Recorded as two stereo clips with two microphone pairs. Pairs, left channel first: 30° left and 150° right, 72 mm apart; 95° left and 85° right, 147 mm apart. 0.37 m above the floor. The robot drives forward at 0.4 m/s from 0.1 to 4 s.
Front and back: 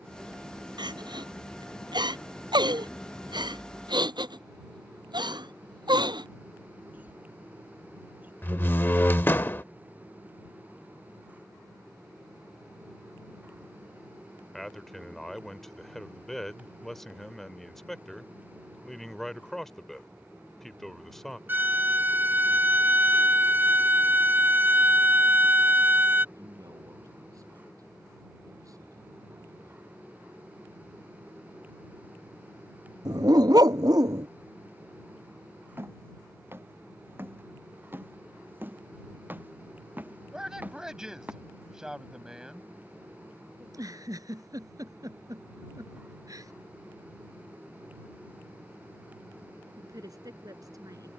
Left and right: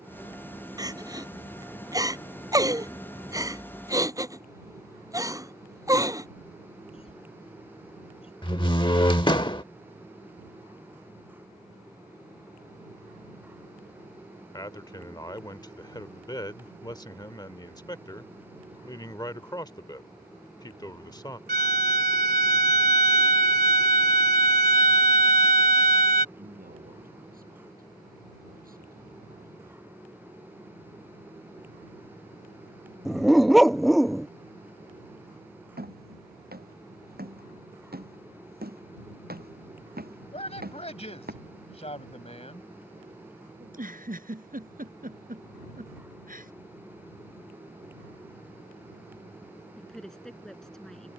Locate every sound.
0.8 s crying: 155° right
6.9 s a cough: 145° left
8.4 s a door slam: 60° left
14.5 s a man speaking: 105° left
21.5 s a violin: 85° right
26.4 s a man speaking: 110° right
33.0 s a dog barking: 175° right
35.8 s footsteps: 90° right; by 41.3 s 80° right
40.3 s a man speaking: 130° left
43.6 s a giggle: 110° right
49.8 s a woman speaking: straight behind